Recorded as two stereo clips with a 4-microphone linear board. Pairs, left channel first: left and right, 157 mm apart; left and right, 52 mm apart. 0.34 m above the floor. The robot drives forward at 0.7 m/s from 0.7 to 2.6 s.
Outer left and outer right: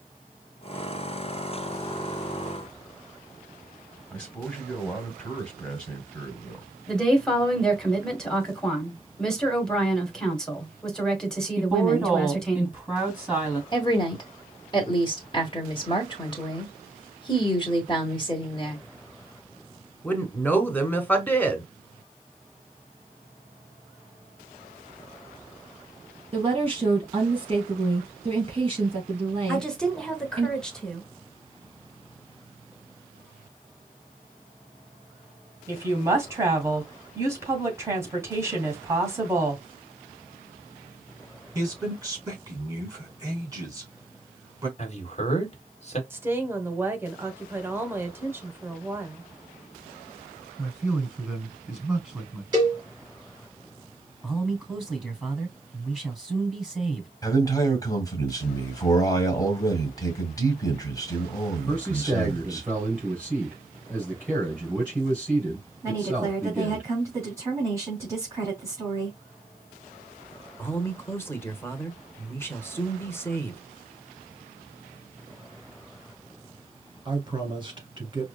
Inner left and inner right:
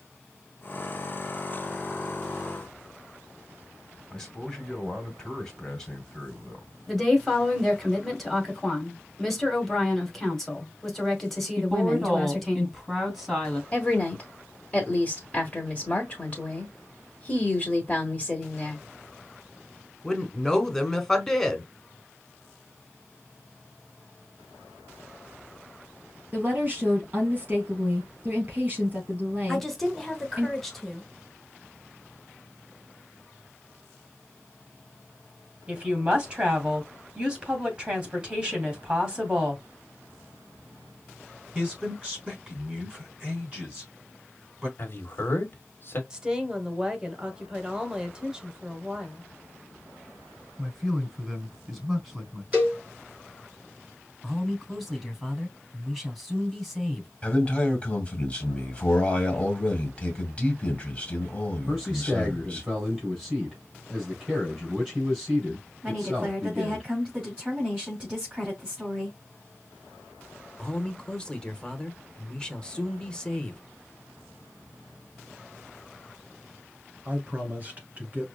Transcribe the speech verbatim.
I suppose you get a lot of tourists passing through, though. The day following their commitment to Occoquan, Mister O'Brien of Council was directed to see he the women to ascertain in proud silence. Every night, at least after Miss March went away, he usually found me sitting there. Wouldn't know them if I did. The letter showed unmistakably their impatience at the delay. I just didn't have the courage to. If you must travel, use public transportation if possible. He's been expecting you for ages. But have you heard? Staying on the wagon occupied all my attention for a while. My feeling for them is much like my... Follow me closely, dear father, and we shall soon be saved. Have entire confidence in me, for I already take a deep interest in all your Percy staggered and fell into a seat, as the carriage in which he was seated Many declared that began. They had come to the determination to discredit the story. Follow me closely, dear father, and we shall soon be saved. I promised to get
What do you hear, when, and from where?
4.1 s a man speaking: 5° left (ahead or behind), 2 m
6.9 s a woman speaking: 5° left (ahead or behind), 1.9 m
11.6 s a woman speaking: 10° right (ahead or behind), 3.5 m
13.7 s a woman speaking: 30° left (ahead or behind), 1.3 m
20.0 s a woman speaking: 10° left (ahead or behind), 1.1 m
26.3 s a woman speaking: 35° right (ahead or behind), 3 m
29.5 s a woman speaking: 5° left (ahead or behind), 1.0 m
35.7 s a woman speaking: 20° right (ahead or behind), 2.5 m
41.5 s a man speaking: 20° right (ahead or behind), 3 m
44.8 s a man speaking: 45° left (ahead or behind), 1.4 m
46.1 s a woman speaking: 15° right (ahead or behind), 0.9 m
50.6 s a man speaking: 5° right (ahead or behind), 3 m
52.5 s a cowbell: 25° right (ahead or behind), 3.5 m
54.2 s a man speaking: 5° right (ahead or behind), 3 m
57.2 s a man speaking: 20° left (ahead or behind), 1.8 m
61.7 s a man speaking: 10° right (ahead or behind), 3 m
65.8 s a woman speaking: 20° right (ahead or behind), 2.5 m
70.6 s a man speaking: 15° left (ahead or behind), 1.0 m
77.0 s a man speaking: 30° right (ahead or behind), 2 m